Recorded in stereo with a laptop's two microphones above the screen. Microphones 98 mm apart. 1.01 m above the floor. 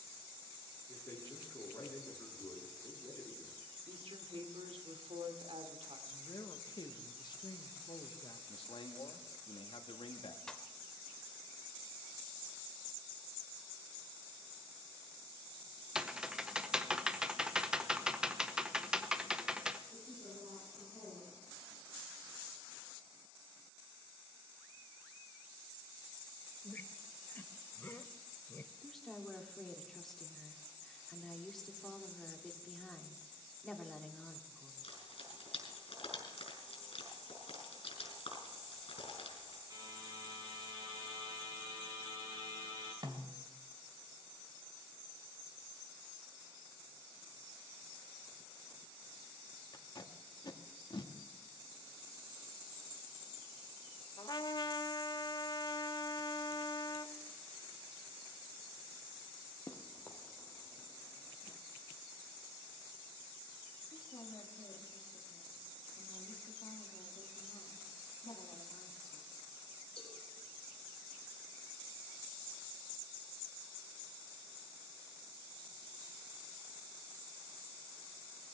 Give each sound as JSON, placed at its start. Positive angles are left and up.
{"t": 0.9, "sound": "a man speaking", "side_deg": 30, "distance_m": 2.5}
{"t": 3.9, "sound": "a woman speaking", "side_deg": -90, "distance_m": 2.5}
{"t": 6.1, "sound": "a man speaking", "side_deg": 50, "distance_m": 1.2}
{"t": 8.5, "sound": "a man speaking", "side_deg": 65, "distance_m": 1.6}
{"t": 10.5, "sound": "a pop", "side_deg": 5, "distance_m": 1.1}
{"t": 15.9, "sound": "typing on a keyboard", "side_deg": -10, "distance_m": 0.7}
{"t": 19.9, "sound": "a woman speaking", "side_deg": -60, "distance_m": 10.0}
{"t": 26.6, "sound": "a squeak", "side_deg": 20, "distance_m": 0.8}
{"t": 28.8, "sound": "a woman speaking", "side_deg": 0, "distance_m": 2.5}
{"t": 34.8, "sound": "frying", "side_deg": 80, "distance_m": 4.5}
{"t": 39.7, "sound": "a buzzer", "side_deg": -35, "distance_m": 6.5}
{"t": 43.0, "sound": "a snare drum", "side_deg": -50, "distance_m": 1.7}
{"t": 49.7, "sound": "tape being pulled", "side_deg": 50, "distance_m": 1.6}
{"t": 54.2, "sound": "a trumpet", "side_deg": 45, "distance_m": 1.0}
{"t": 59.7, "sound": "running footsteps", "side_deg": 20, "distance_m": 1.4}
{"t": 63.9, "sound": "a woman speaking", "side_deg": 55, "distance_m": 2.0}
{"t": 70.0, "sound": "a cowbell", "side_deg": 65, "distance_m": 6.5}